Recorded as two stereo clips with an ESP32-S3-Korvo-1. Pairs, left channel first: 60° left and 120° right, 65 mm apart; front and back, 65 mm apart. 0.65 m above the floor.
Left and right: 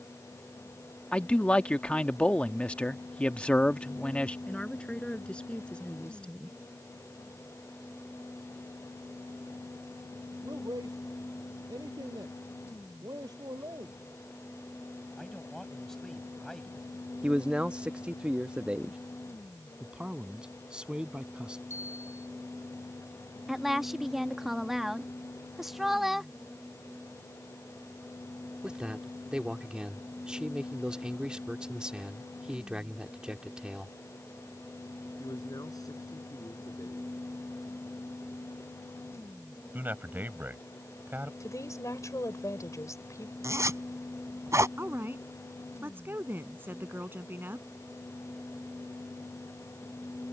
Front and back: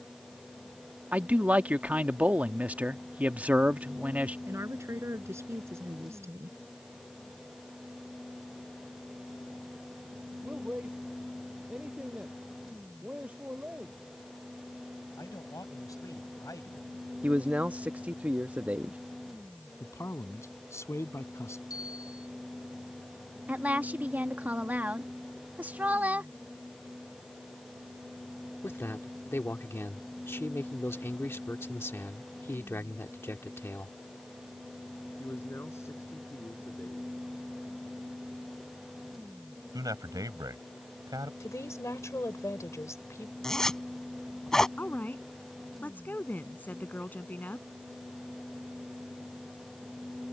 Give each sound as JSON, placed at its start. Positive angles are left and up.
{"t": 1.1, "sound": "a man speaking", "azimuth_deg": 125}
{"t": 4.5, "sound": "a woman speaking", "azimuth_deg": 135}
{"t": 10.4, "sound": "a man speaking", "azimuth_deg": -110}
{"t": 15.2, "sound": "a man speaking", "azimuth_deg": -25}
{"t": 17.2, "sound": "a man speaking", "azimuth_deg": -165}
{"t": 19.8, "sound": "a man speaking", "azimuth_deg": -45}
{"t": 21.7, "sound": "a bicycle bell", "azimuth_deg": 20}
{"t": 23.5, "sound": "a woman speaking", "azimuth_deg": 160}
{"t": 28.6, "sound": "a man speaking", "azimuth_deg": -45}
{"t": 35.2, "sound": "a man speaking", "azimuth_deg": 45}
{"t": 39.7, "sound": "a man speaking", "azimuth_deg": 180}
{"t": 41.4, "sound": "a woman speaking", "azimuth_deg": 30}
{"t": 43.4, "sound": "a zipper", "azimuth_deg": -85}
{"t": 44.8, "sound": "a woman speaking", "azimuth_deg": -65}